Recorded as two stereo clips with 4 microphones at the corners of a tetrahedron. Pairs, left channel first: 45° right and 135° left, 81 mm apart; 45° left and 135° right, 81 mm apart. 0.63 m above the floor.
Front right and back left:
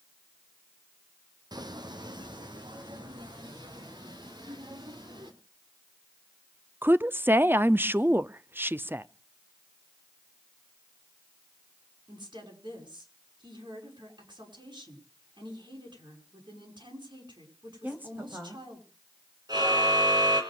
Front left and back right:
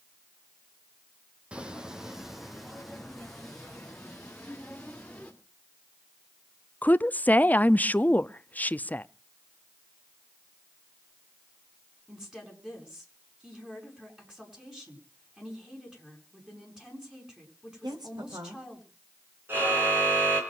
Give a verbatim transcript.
Couldn't say, I'm sure, she said. Instead of this, he heard of her exaltation, and he hated her with an intense hatred which was yes, almost childish.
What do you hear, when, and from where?
1.5 s footsteps: 150° left, 1.4 m; by 5.3 s 125° left, 4.5 m
6.8 s a woman speaking: 100° left, 0.6 m
12.1 s a woman speaking: 145° left, 8 m
17.8 s a woman speaking: 160° right, 3.5 m
19.5 s a car horn: 160° left, 6 m